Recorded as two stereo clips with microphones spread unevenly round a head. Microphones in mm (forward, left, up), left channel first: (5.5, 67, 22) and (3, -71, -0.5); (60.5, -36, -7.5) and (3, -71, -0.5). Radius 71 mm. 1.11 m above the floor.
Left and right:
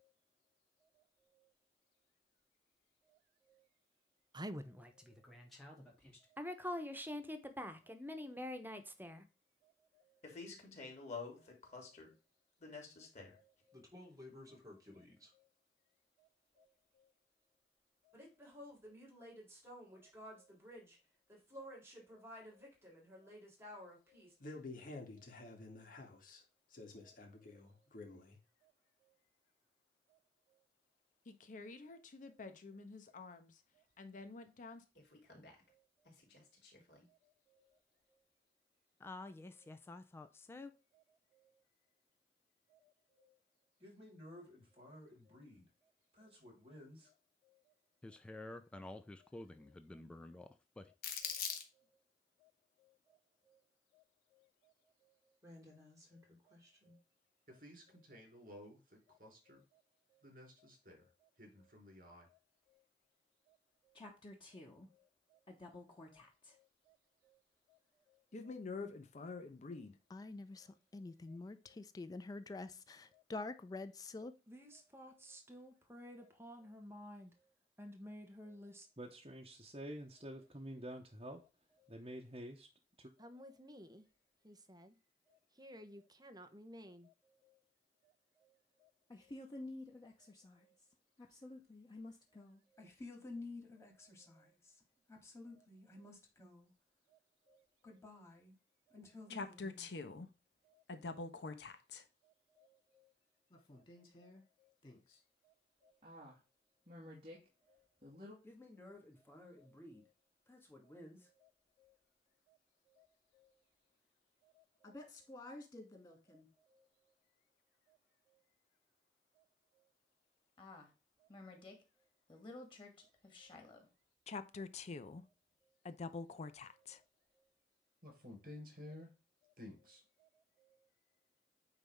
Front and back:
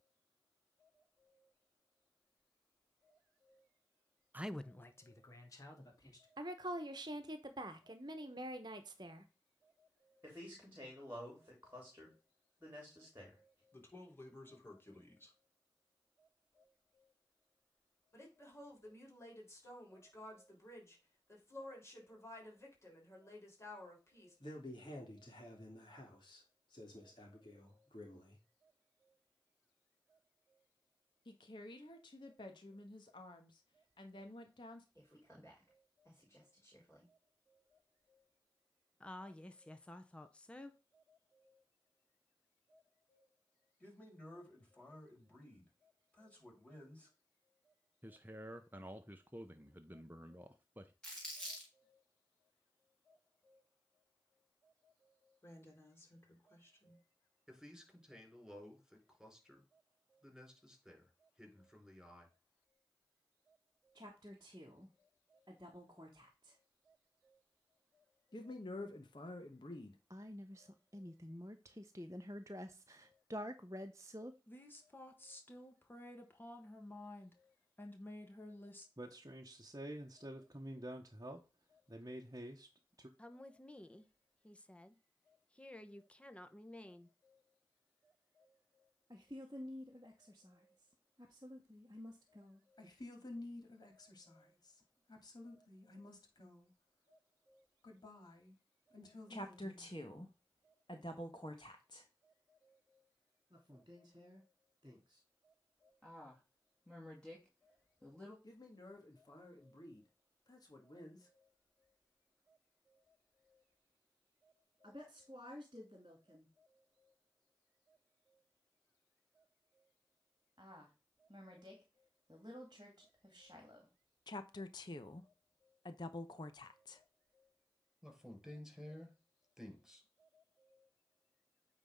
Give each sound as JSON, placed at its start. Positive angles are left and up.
{"t": 4.3, "sound": "a man speaking", "azimuth_deg": -95, "distance_m": 0.6}
{"t": 6.4, "sound": "a woman speaking", "azimuth_deg": -160, "distance_m": 1.0}
{"t": 10.2, "sound": "a man speaking", "azimuth_deg": 135, "distance_m": 3.0}
{"t": 13.7, "sound": "a man speaking", "azimuth_deg": -25, "distance_m": 3.5}
{"t": 18.1, "sound": "a woman speaking", "azimuth_deg": -15, "distance_m": 3.5}
{"t": 24.4, "sound": "a man speaking", "azimuth_deg": 55, "distance_m": 2.5}
{"t": 31.2, "sound": "a woman speaking", "azimuth_deg": 50, "distance_m": 1.3}
{"t": 35.0, "sound": "a woman speaking", "azimuth_deg": 105, "distance_m": 3.5}
{"t": 39.0, "sound": "a woman speaking", "azimuth_deg": 15, "distance_m": 0.5}
{"t": 43.8, "sound": "a man speaking", "azimuth_deg": -40, "distance_m": 5.0}
{"t": 48.0, "sound": "a man speaking", "azimuth_deg": -175, "distance_m": 0.6}
{"t": 51.0, "sound": "crumpling", "azimuth_deg": 115, "distance_m": 1.6}
{"t": 55.4, "sound": "a woman speaking", "azimuth_deg": -25, "distance_m": 4.5}
{"t": 57.5, "sound": "a man speaking", "azimuth_deg": -65, "distance_m": 4.5}
{"t": 64.0, "sound": "a woman speaking", "azimuth_deg": 150, "distance_m": 1.3}
{"t": 68.3, "sound": "a man speaking", "azimuth_deg": 45, "distance_m": 0.9}
{"t": 70.1, "sound": "a woman speaking", "azimuth_deg": 155, "distance_m": 0.6}
{"t": 74.5, "sound": "a woman speaking", "azimuth_deg": -25, "distance_m": 1.4}
{"t": 79.0, "sound": "a man speaking", "azimuth_deg": -120, "distance_m": 0.9}
{"t": 83.2, "sound": "a woman speaking", "azimuth_deg": -35, "distance_m": 1.0}
{"t": 89.1, "sound": "a woman speaking", "azimuth_deg": 155, "distance_m": 1.0}
{"t": 92.8, "sound": "a woman speaking", "azimuth_deg": 15, "distance_m": 3.0}
{"t": 99.3, "sound": "a woman speaking", "azimuth_deg": 80, "distance_m": 1.2}
{"t": 103.5, "sound": "a man speaking", "azimuth_deg": 145, "distance_m": 3.0}
{"t": 106.0, "sound": "a woman speaking", "azimuth_deg": -45, "distance_m": 2.0}
{"t": 108.4, "sound": "a man speaking", "azimuth_deg": 10, "distance_m": 1.8}
{"t": 114.8, "sound": "a woman speaking", "azimuth_deg": 155, "distance_m": 2.5}
{"t": 120.6, "sound": "a woman speaking", "azimuth_deg": 150, "distance_m": 2.0}
{"t": 124.3, "sound": "a woman speaking", "azimuth_deg": 45, "distance_m": 0.7}
{"t": 128.0, "sound": "a man speaking", "azimuth_deg": -65, "distance_m": 4.5}